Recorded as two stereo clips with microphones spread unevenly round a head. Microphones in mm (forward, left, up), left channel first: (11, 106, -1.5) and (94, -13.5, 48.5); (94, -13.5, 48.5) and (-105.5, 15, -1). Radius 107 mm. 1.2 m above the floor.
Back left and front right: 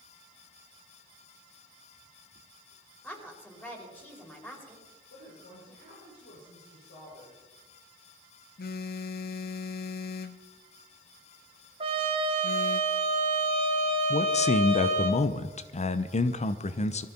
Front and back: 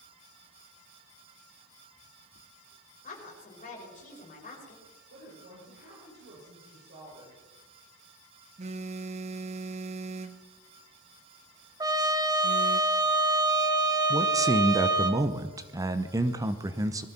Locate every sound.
3.0 s a woman speaking: 45° left, 5.5 m
5.1 s a woman speaking: 130° left, 6 m
8.6 s a phone buzzing: 110° left, 0.7 m
11.8 s a trumpet: 125° right, 1.2 m
14.1 s a man speaking: 105° left, 0.8 m